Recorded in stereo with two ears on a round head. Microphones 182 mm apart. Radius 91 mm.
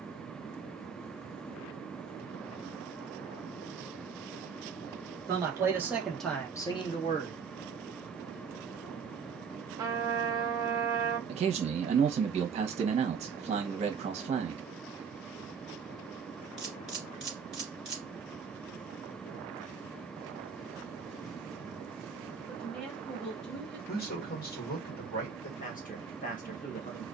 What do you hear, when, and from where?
5.3 s a man speaking: 15° right (ahead or behind), 1.1 m; by 7.3 s 35° left (ahead or behind), 0.8 m
9.8 s a trumpet: 15° right (ahead or behind), 0.6 m
11.3 s a man speaking: 30° right (ahead or behind), 0.7 m
16.6 s a camera shutter: 5° right (ahead or behind), 1.7 m
22.5 s a woman speaking: 5° left (ahead or behind), 1.4 m
23.9 s a man speaking: 50° left (ahead or behind), 1.3 m
25.6 s a man speaking: 40° left (ahead or behind), 0.9 m